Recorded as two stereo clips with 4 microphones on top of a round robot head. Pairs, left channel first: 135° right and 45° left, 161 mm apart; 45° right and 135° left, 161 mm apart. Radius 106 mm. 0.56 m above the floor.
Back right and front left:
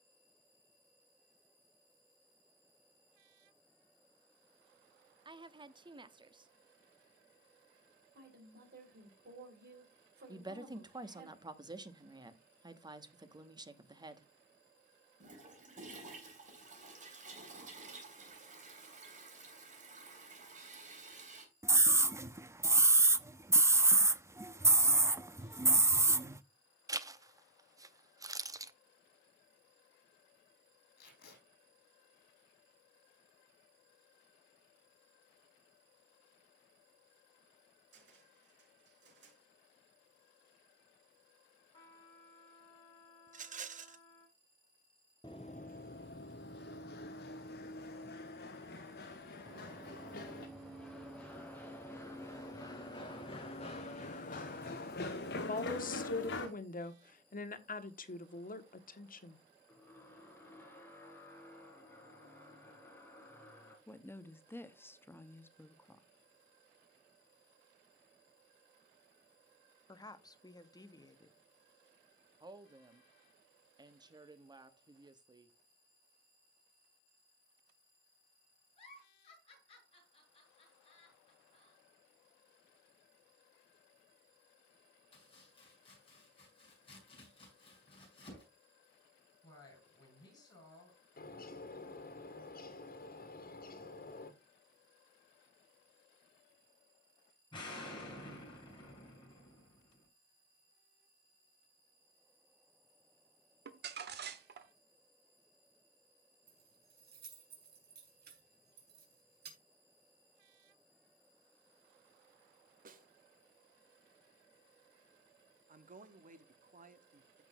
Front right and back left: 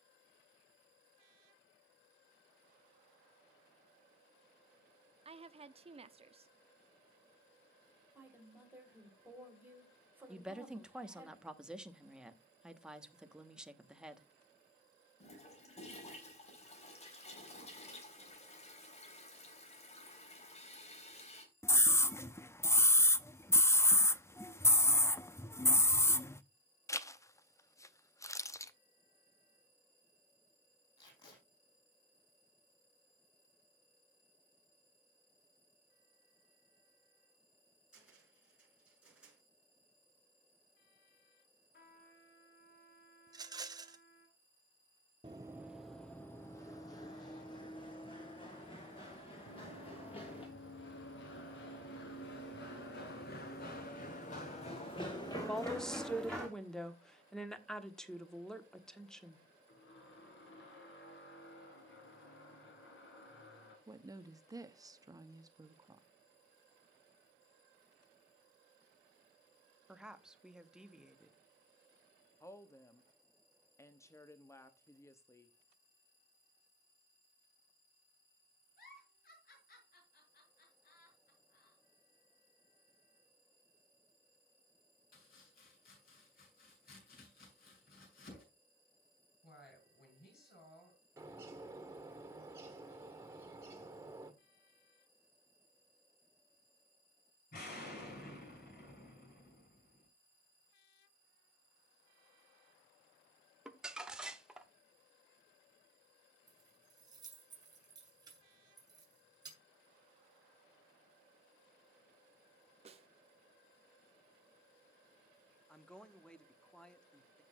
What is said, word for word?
I have had two masters. By the mother who bore you. You'd better think twice on that proposition, Henriette, I advised with a gloomy shake of the head. Wallace stood at the window in an attitude of alert attention. What note is this, drawing his bow across? Perhaps we have deviated. Hold him. And Sheridan laughed hideously. Why, when he saw... I'm going away to be quiet and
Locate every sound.
5.2 s a woman speaking: 95° left, 0.9 m
8.2 s a woman speaking: 60° left, 3.5 m
10.3 s a woman speaking: 55° left, 1.2 m
15.2 s a toilet flushing: 5° left, 3.5 m
21.6 s a scream: 5° left, 0.6 m
26.9 s a zipper: 5° left, 0.8 m
31.0 s tape being pulled: 105° right, 6 m
37.9 s a cupboard door: 50° left, 5.5 m
41.7 s a trumpet: 70° right, 7 m
43.3 s a rattle: 75° left, 1.0 m
45.2 s running footsteps: straight behind, 0.6 m; by 50.5 s 105° right, 3 m
49.5 s running footsteps: 40° right, 3.5 m; by 56.5 s 135° right, 2 m
55.5 s a woman speaking: 130° right, 1.4 m
59.7 s a squeak: 60° right, 2.5 m
63.9 s a woman speaking: 165° left, 0.9 m
69.9 s a woman speaking: 145° right, 1.0 m
72.4 s a woman speaking: 10° left, 0.9 m
78.8 s a giggle: 80° right, 7 m
85.1 s chopping: 75° right, 7.5 m
89.4 s a woman speaking: 70° right, 9.5 m
91.2 s a bird: 155° right, 1.8 m
97.5 s an explosion: 75° right, 6.5 m
103.7 s crumpling: 50° left, 1.1 m
106.5 s keys jangling: 70° left, 3.5 m
112.8 s a snare drum: 85° left, 1.1 m
115.7 s a man speaking: 40° left, 1.1 m